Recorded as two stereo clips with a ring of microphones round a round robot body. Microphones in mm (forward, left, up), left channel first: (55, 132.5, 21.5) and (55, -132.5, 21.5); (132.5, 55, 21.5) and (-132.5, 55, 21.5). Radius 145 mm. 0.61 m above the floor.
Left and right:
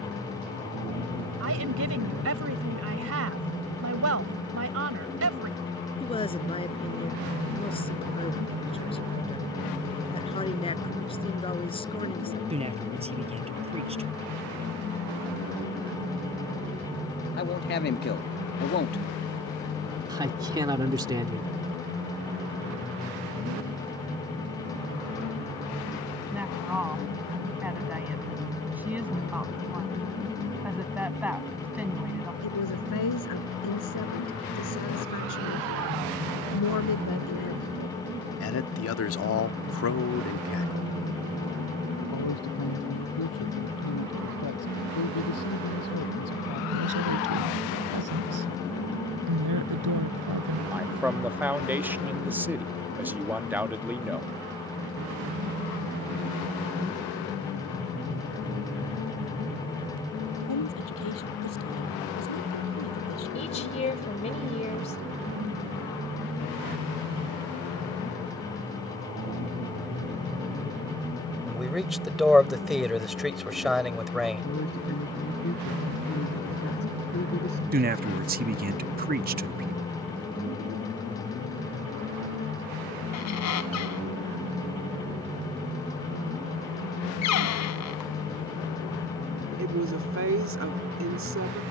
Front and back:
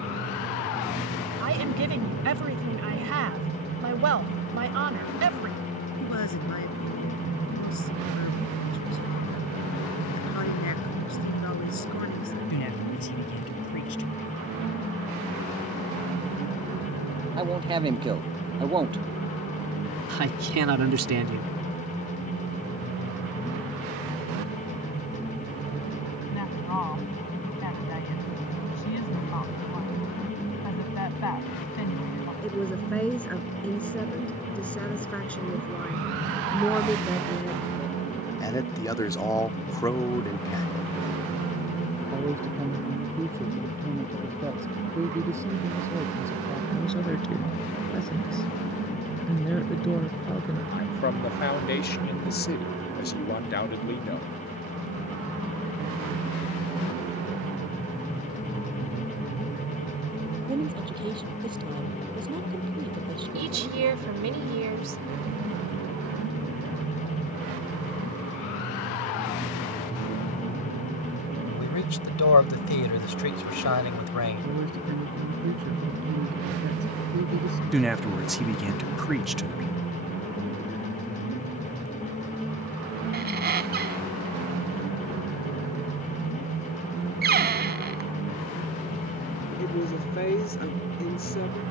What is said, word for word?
I am giving you everything I have. My wealth, my honor, everything. He was, in my opinion, the most superb of the with haughty neck, which seemed always scorning. Soon afterwards he began to preach to her. I won't have him killed. I won't. I cannot understand you. Nothing at all. She is not one. Because if that fact continues. It was a phase of incessant dissatisfaction with life, morbid than At it, the others all crowed and cackled. Always depends on the proof of the payment of effects. They will be deceived themselves as a proposition or two. Presence. And there at the door cloven. I'm from the Foundation in the city, as you undoubtedly know. Women's education at this time was not complete officially. Each year for many years. When we reached the door of the theater, the streets were shining with rain. Soon afterwards, he began to preach to the people. It was a phase of incessant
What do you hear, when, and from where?
1.4 s a woman speaking: 135° right
6.0 s a woman speaking: 20° left
12.5 s a man speaking: 20° right
17.4 s a man speaking: 115° left
20.1 s a man speaking: 165° right
26.3 s a woman speaking: 5° right
32.4 s a woman speaking: 85° left
38.4 s a man speaking: 75° left
42.1 s a man speaking: 100° left
46.7 s a woman speaking: 85° right
50.7 s a man speaking: 10° right
60.4 s a woman speaking: 105° left
63.4 s a woman speaking: 160° left
71.5 s a man speaking: straight ahead
74.4 s a man speaking: 150° left
77.7 s a man speaking: 90° right
83.1 s a squeak: 125° left
89.6 s a woman speaking: 55° right